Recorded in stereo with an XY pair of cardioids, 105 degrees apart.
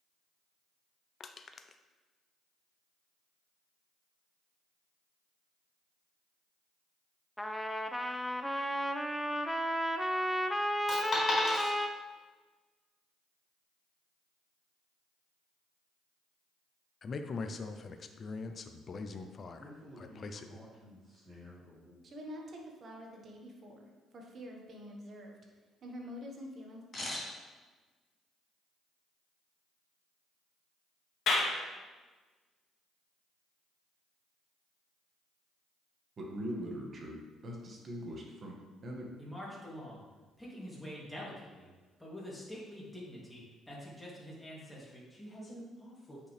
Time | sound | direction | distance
1.2 | crushing | 40° left | 0.5 m
7.4 | a trumpet | 5° left | 0.5 m
10.9 | a dropped coin | 35° left | 3.5 m
17.0 | a man speaking | 40° left | 0.6 m
19.6 | a man speaking | 35° right | 3 m
22.0 | a woman speaking | 45° right | 1.5 m
26.9 | a camera shutter | 30° left | 3.5 m
31.3 | a clap | 65° left | 2 m
36.2 | a man speaking | 40° right | 1.8 m
39.2 | a man speaking | 5° left | 3 m
45.1 | a woman speaking | 15° left | 1.8 m